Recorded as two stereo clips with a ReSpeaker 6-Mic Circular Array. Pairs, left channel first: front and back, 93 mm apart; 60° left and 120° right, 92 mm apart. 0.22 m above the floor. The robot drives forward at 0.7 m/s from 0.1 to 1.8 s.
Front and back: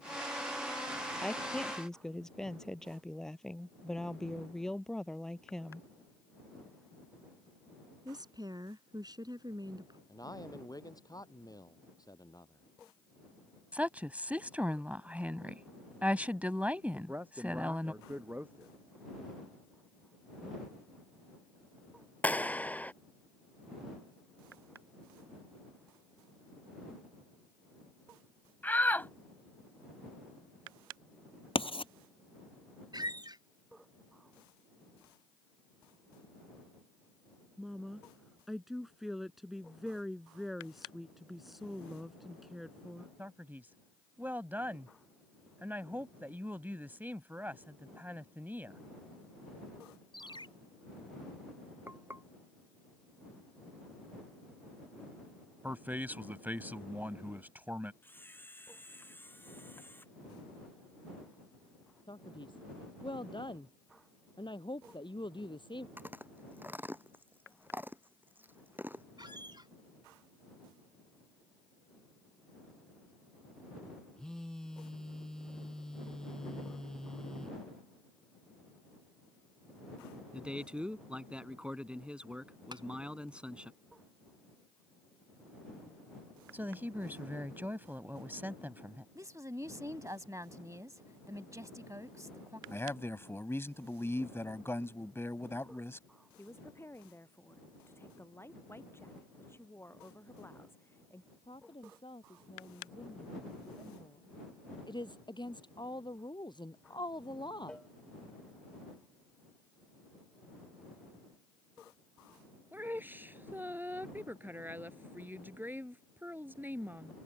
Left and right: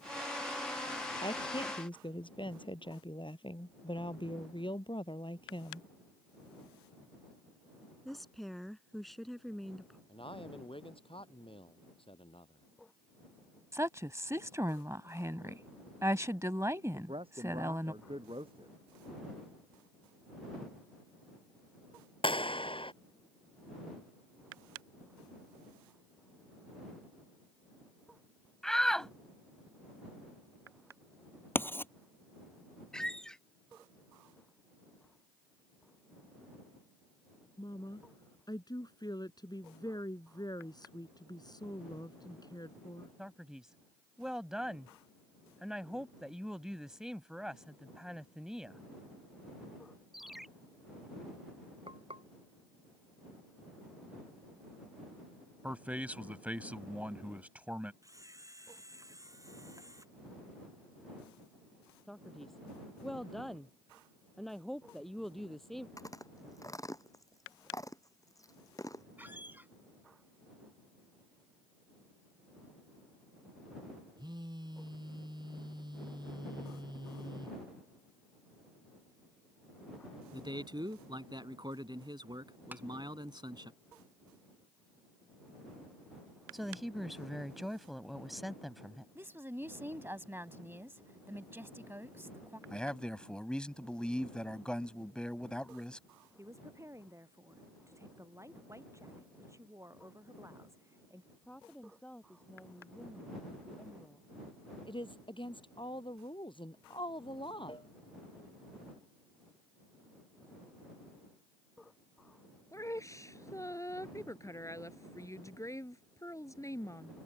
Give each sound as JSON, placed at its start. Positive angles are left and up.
{"t": 1.2, "sound": "a woman speaking", "azimuth_deg": 80}
{"t": 8.1, "sound": "a woman speaking", "azimuth_deg": 150}
{"t": 10.1, "sound": "a man speaking", "azimuth_deg": 45}
{"t": 13.7, "sound": "a woman speaking", "azimuth_deg": -120}
{"t": 16.9, "sound": "a man speaking", "azimuth_deg": -110}
{"t": 22.2, "sound": "a clap", "azimuth_deg": 75}
{"t": 28.6, "sound": "a shout", "azimuth_deg": -15}
{"t": 31.6, "sound": "writing", "azimuth_deg": -5}
{"t": 32.9, "sound": "a squeak", "azimuth_deg": 145}
{"t": 37.6, "sound": "a woman speaking", "azimuth_deg": 95}
{"t": 43.2, "sound": "a man speaking", "azimuth_deg": 165}
{"t": 50.1, "sound": "a ringtone", "azimuth_deg": -30}
{"t": 51.9, "sound": "frying", "azimuth_deg": -115}
{"t": 55.6, "sound": "a man speaking", "azimuth_deg": -160}
{"t": 58.0, "sound": "a camera shutter", "azimuth_deg": -65}
{"t": 62.1, "sound": "a man speaking", "azimuth_deg": -25}
{"t": 66.0, "sound": "chewing", "azimuth_deg": 110}
{"t": 69.2, "sound": "a squeak", "azimuth_deg": 175}
{"t": 74.2, "sound": "a phone buzzing", "azimuth_deg": -80}
{"t": 80.3, "sound": "a man speaking", "azimuth_deg": -105}
{"t": 82.7, "sound": "tapping", "azimuth_deg": 175}
{"t": 86.5, "sound": "a woman speaking", "azimuth_deg": 150}
{"t": 89.2, "sound": "a woman speaking", "azimuth_deg": -165}
{"t": 92.7, "sound": "a man speaking", "azimuth_deg": -10}
{"t": 96.4, "sound": "a woman speaking", "azimuth_deg": -60}
{"t": 101.3, "sound": "a woman speaking", "azimuth_deg": -15}
{"t": 104.9, "sound": "a woman speaking", "azimuth_deg": 35}
{"t": 107.7, "sound": "a cowbell", "azimuth_deg": 80}
{"t": 112.7, "sound": "a woman speaking", "azimuth_deg": 115}